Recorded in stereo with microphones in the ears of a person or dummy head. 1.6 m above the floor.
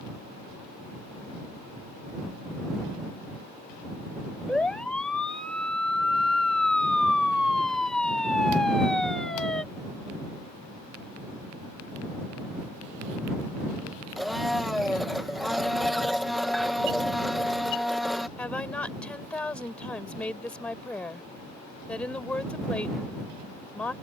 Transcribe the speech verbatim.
Have I not ten thousand times made this my prayer, that in the words of Leighton, mock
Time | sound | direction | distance
4.5 | a siren | 5° left (ahead or behind) | ?
14.2 | a blender | centre (ahead or behind) | ?
18.4 | a woman speaking | 10° left (ahead or behind) | ?